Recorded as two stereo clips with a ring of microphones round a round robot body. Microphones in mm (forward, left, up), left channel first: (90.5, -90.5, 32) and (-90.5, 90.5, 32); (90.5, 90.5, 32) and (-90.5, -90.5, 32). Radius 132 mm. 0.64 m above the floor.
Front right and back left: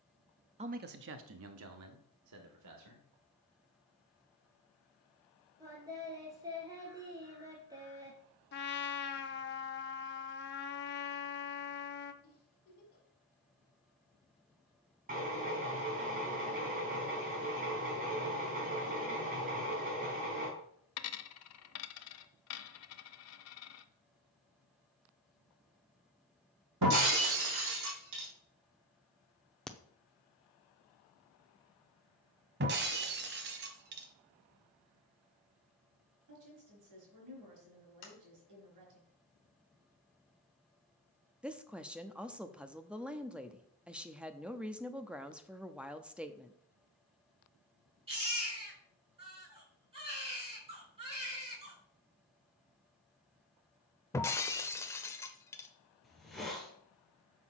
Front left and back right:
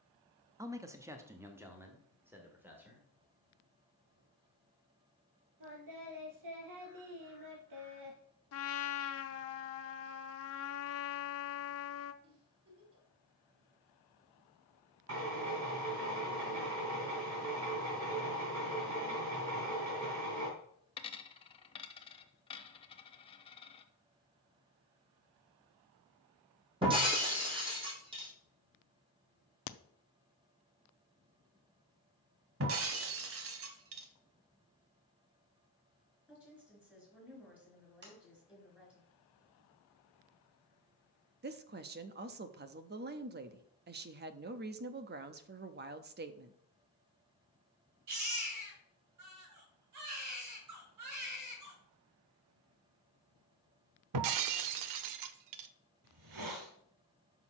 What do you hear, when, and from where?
0.6 s a man speaking: 165° left, 0.6 m; by 3.0 s 140° left, 2 m
5.6 s singing: 150° right, 2.5 m
8.5 s a trumpet: 5° left, 0.7 m
12.2 s a giggle: 95° right, 3 m
15.1 s a drill: 165° right, 3 m
21.0 s a dropped coin: 25° right, 0.6 m
26.8 s breaking glass: 155° left, 3.5 m
29.7 s a crack: 45° left, 0.6 m
32.6 s breaking glass: 175° right, 1.2 m
36.3 s a woman speaking: 140° left, 4 m
38.0 s a sliding door: 85° right, 2.5 m
41.4 s a woman speaking: 140° right, 0.7 m
48.1 s a baby crying: 155° right, 5.5 m
54.1 s breaking glass: 125° right, 0.6 m
56.0 s a hiss: 135° right, 2 m